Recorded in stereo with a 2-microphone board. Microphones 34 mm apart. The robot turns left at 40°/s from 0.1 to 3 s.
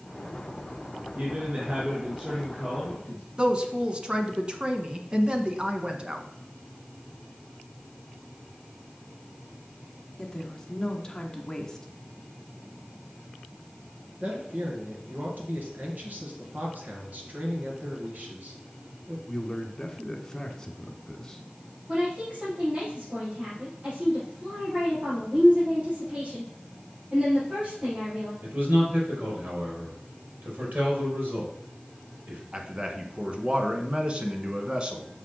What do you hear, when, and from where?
1.1 s a man speaking: 100° right, 2.5 m; by 3.2 s 175° right, 2.5 m
3.4 s a woman speaking: 30° right (ahead or behind), 1.2 m
10.2 s a woman speaking: 20° left (ahead or behind), 1.4 m
14.2 s a man speaking: 60° right (ahead or behind), 2.5 m
19.3 s a man speaking: 20° left (ahead or behind), 1.0 m
21.9 s a woman speaking: 40° right (ahead or behind), 4.5 m
28.4 s a man speaking: 70° right (ahead or behind), 4 m
32.5 s a man speaking: 30° right (ahead or behind), 1.2 m